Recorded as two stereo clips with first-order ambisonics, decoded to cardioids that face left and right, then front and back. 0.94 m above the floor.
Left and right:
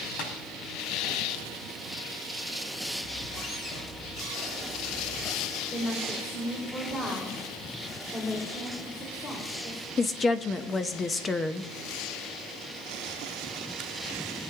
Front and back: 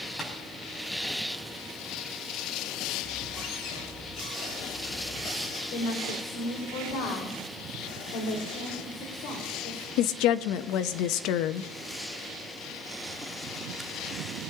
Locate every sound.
0.2 s tapping: 85° left, 5 m
3.0 s a squeak: 50° left, 7 m
5.7 s a woman speaking: 25° left, 4 m
10.0 s a woman speaking: 20° left, 0.7 m